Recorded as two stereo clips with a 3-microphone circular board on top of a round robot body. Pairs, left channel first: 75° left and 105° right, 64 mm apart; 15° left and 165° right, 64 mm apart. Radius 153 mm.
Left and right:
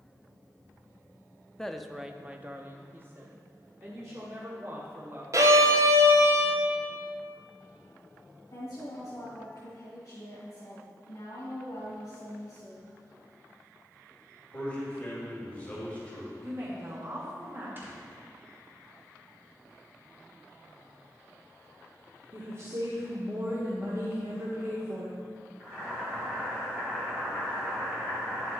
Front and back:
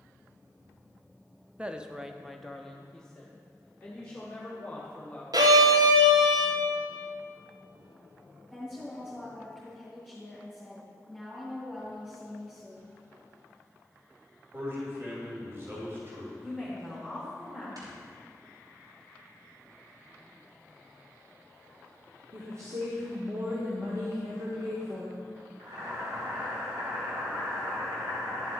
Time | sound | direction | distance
1.6 | a woman speaking | 145° left | 0.8 m
5.3 | a violin | 145° right | 0.9 m
8.5 | a woman speaking | 105° left | 3 m
14.5 | a man speaking | 145° left | 2.5 m
16.4 | a woman speaking | 85° right | 1.8 m
17.8 | snoring | 160° right | 2.5 m
22.3 | a woman speaking | 140° right | 1.6 m
25.6 | boiling | 175° left | 3 m